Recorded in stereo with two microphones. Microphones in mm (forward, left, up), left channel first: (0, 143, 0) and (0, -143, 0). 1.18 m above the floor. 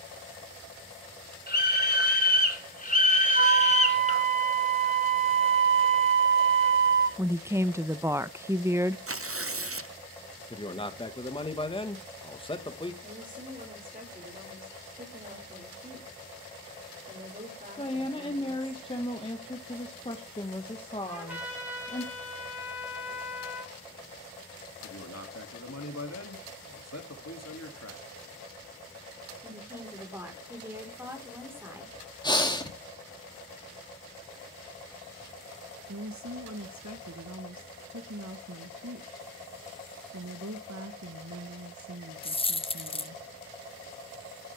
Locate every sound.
1.5 s a scream: 35° left (ahead or behind), 5 m; by 4.2 s 20° left (ahead or behind), 3 m
3.4 s a flute: 30° right (ahead or behind), 5.5 m
7.2 s a woman speaking: 10° right (ahead or behind), 0.5 m
9.1 s tearing paper: 50° right (ahead or behind), 0.6 m
10.5 s a man speaking: 20° left (ahead or behind), 1.4 m
13.0 s a woman speaking: 30° right (ahead or behind), 5.5 m
17.8 s a woman speaking: 20° left (ahead or behind), 1.5 m
21.1 s a trumpet: 5° right (ahead or behind), 6.5 m
24.8 s a man speaking: 60° left (ahead or behind), 2.5 m
29.4 s a woman speaking: 10° right (ahead or behind), 4 m
32.2 s breathing: 15° left (ahead or behind), 2.5 m
35.9 s a woman speaking: 70° right (ahead or behind), 1.1 m
42.2 s a dropped coin: 20° left (ahead or behind), 0.5 m